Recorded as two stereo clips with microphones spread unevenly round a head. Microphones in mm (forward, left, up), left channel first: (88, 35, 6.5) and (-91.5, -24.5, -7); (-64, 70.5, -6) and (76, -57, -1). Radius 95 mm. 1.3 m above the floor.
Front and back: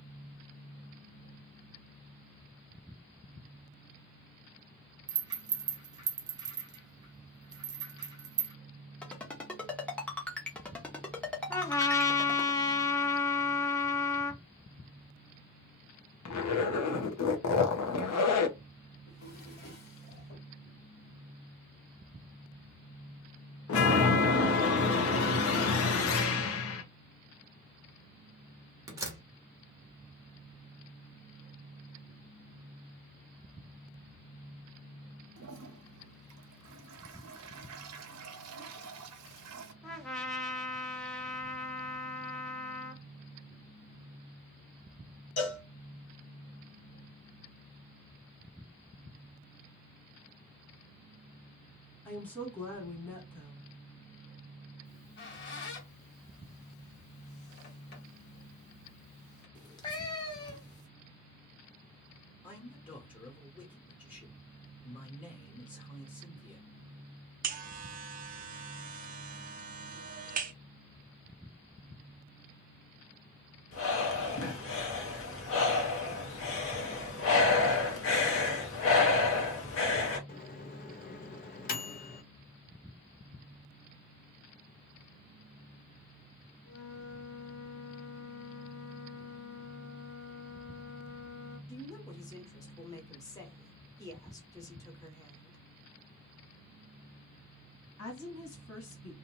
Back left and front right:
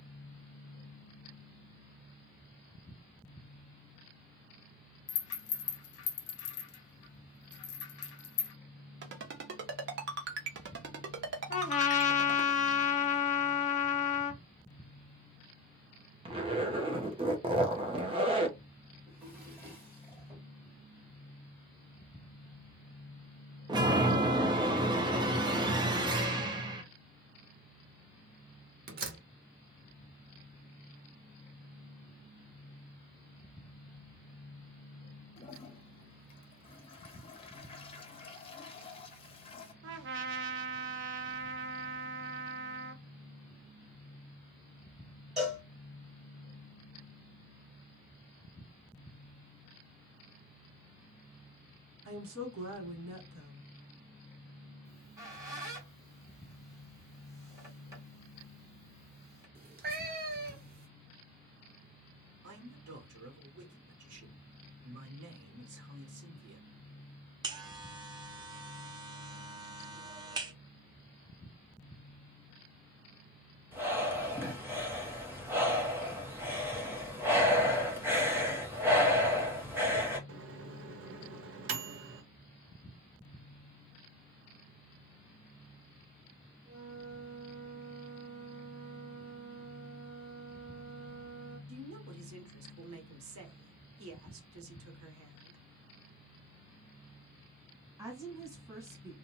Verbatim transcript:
I am so glad we met them. I'm the daughter of a wicked magician. My name is Hyacinthia. His interest will make him say, he asked as he took her hand. As in his first speech,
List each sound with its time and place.
5.1 s a rattle: 130° left, 0.7 m
9.0 s a ringtone: 60° right, 0.8 m
11.5 s a trumpet: 95° left, 0.6 m
16.2 s a zipper: 20° left, 0.7 m
19.1 s a drawer: 35° left, 1.7 m
23.7 s a chime: 25° left, 0.7 m
28.9 s a door slam: 85° right, 0.8 m
35.4 s a toilet flushing: 160° right, 0.6 m
39.8 s a trumpet: 65° right, 0.5 m
45.4 s a cowbell: 45° left, 1.4 m
52.0 s a woman speaking: 65° right, 1.2 m
54.9 s a squeak: 25° left, 1.3 m
59.5 s a cat meowing: 40° right, 0.8 m
62.4 s a man speaking: 50° right, 1.1 m
67.4 s a buzzer: 110° right, 0.5 m
73.7 s breathing: 35° left, 1.0 m
80.3 s a microwave: 25° right, 0.6 m
86.7 s a flute: 55° left, 1.3 m
91.7 s a woman speaking: 55° right, 1.0 m
98.0 s a woman speaking: 30° left, 1.8 m